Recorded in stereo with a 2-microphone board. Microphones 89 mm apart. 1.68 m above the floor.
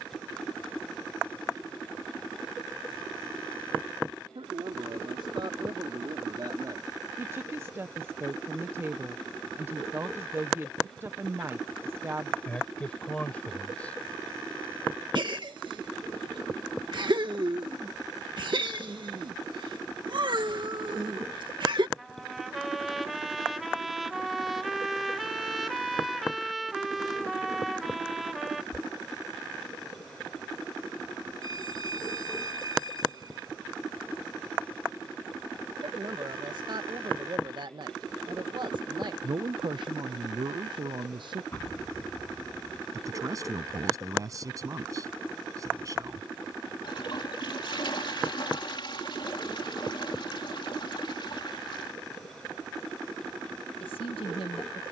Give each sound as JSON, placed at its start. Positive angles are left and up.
{"t": 4.3, "sound": "a man speaking", "side_deg": -85}
{"t": 7.2, "sound": "a woman speaking", "side_deg": -30}
{"t": 12.4, "sound": "a man speaking", "side_deg": 15}
{"t": 15.2, "sound": "a gasp", "side_deg": -65}
{"t": 22.0, "sound": "a trumpet", "side_deg": 0}
{"t": 28.7, "sound": "knocking", "side_deg": 50}
{"t": 31.4, "sound": "a violin", "side_deg": -50}
{"t": 35.8, "sound": "a man speaking", "side_deg": -60}
{"t": 39.2, "sound": "a man speaking", "side_deg": -65}
{"t": 41.5, "sound": "an explosion", "side_deg": 30}
{"t": 42.9, "sound": "a man speaking", "side_deg": -40}
{"t": 46.8, "sound": "a toilet flushing", "side_deg": 65}
{"t": 53.8, "sound": "a woman speaking", "side_deg": 85}